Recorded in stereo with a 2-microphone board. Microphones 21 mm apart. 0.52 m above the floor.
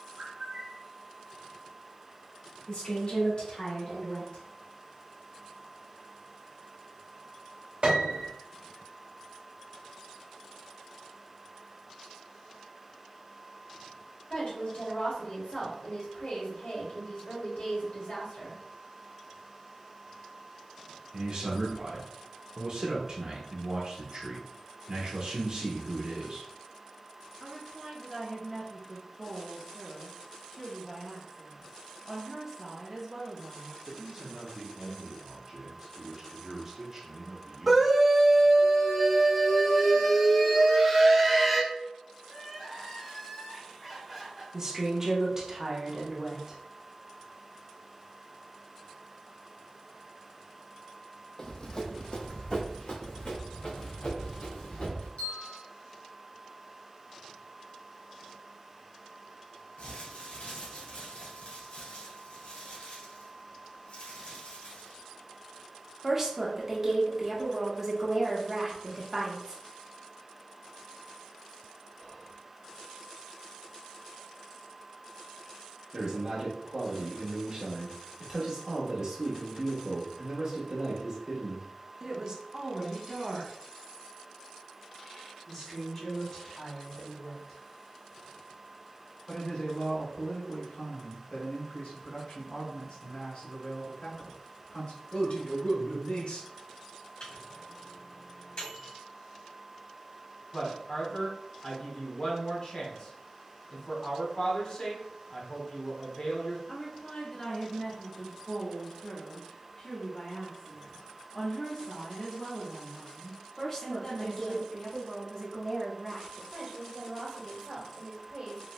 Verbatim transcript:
The stranger looked tired and went. French was generosity itself in his praise of Haig in these early days of disaster. And his son replied, I will sit up tonight and watch the tree, and I shall soon see who it is. I replied that I had met with the fall of her, purely by accident, on her side as well as on hers. But these are not the only objects to which the jurisdiction of the union. The stranger looked tired and went. First look that they gave at the upper world was a glare of wrath and defiance. There is a magic quality in moonshine. It touches all that is sweet and beautiful, and the rest of the night is hidden. And it was already dark. The stranger looked tired and went. But it is a law of political economy that an increase in production augments the mass of available capital. Hans, go to your room, your niece. But, Arthur, I give you one more chance. And for our father's sake, I hope you will avail your... I replied that I had met with the full her purely by accident, on her side as well as on mine. First look that they gave at the other world was a glare of wrath. The French was generosity itself in his praise.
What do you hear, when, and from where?
0.2 s a bird: 40° right (ahead or behind), 0.5 m
2.7 s a woman speaking: 50° left (ahead or behind), 1.5 m
7.8 s a piano: 55° right (ahead or behind), 1.2 m
14.3 s a woman speaking: 65° left (ahead or behind), 1.9 m
21.1 s a man speaking: 50° right (ahead or behind), 1.2 m
27.4 s a woman speaking: 20° right (ahead or behind), 0.7 m
33.9 s a man speaking: 25° right (ahead or behind), 0.7 m
37.7 s a scream: 5° right (ahead or behind), 0.7 m
42.2 s crying: 10° right (ahead or behind), 1.1 m
44.5 s a woman speaking: 30° right (ahead or behind), 0.8 m
51.4 s running footsteps: 35° left (ahead or behind), 0.7 m; by 55.1 s 50° left (ahead or behind), 2.5 m
55.2 s a bell: 80° left, 1.6 m
59.8 s crumpling: 70° left (ahead or behind), 1.7 m
66.0 s a woman speaking: 25° right (ahead or behind), 0.8 m
72.0 s whispering: 35° left (ahead or behind), 1.3 m
75.9 s a man speaking: 40° right (ahead or behind), 0.9 m
82.0 s a woman speaking: 40° right (ahead or behind), 0.8 m
85.5 s a woman speaking: 20° left (ahead or behind), 1.6 m
89.3 s a man speaking: 60° left (ahead or behind), 2.0 m
95.1 s a man speaking: 50° left (ahead or behind), 1.1 m
97.2 s a microwave: 40° left (ahead or behind), 1.8 m
100.5 s a woman speaking: 35° left (ahead or behind), 1.1 m
106.7 s a woman speaking: 25° left (ahead or behind), 0.8 m
113.6 s a woman speaking: 20° left (ahead or behind), 0.9 m
116.5 s a woman speaking: 30° right (ahead or behind), 1.5 m